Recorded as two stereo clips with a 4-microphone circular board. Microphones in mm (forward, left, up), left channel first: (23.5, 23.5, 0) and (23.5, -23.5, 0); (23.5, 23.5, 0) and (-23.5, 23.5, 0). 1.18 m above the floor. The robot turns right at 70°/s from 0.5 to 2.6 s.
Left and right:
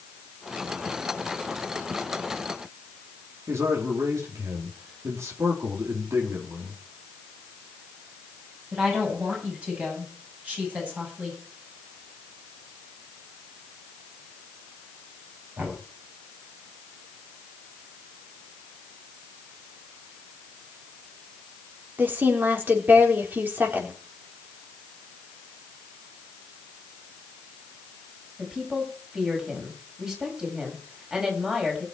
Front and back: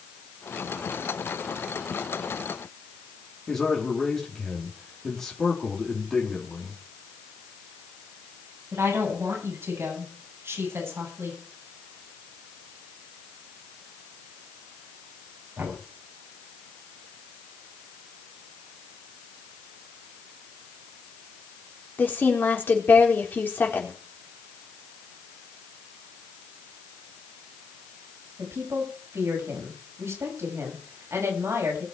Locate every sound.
3.5 s a man speaking: 80° right, 3.5 m
8.7 s a woman speaking: 150° right, 8 m
15.6 s knocking: 140° right, 7 m
22.0 s a woman speaking: 45° right, 4 m
28.4 s a woman speaking: 165° right, 5.5 m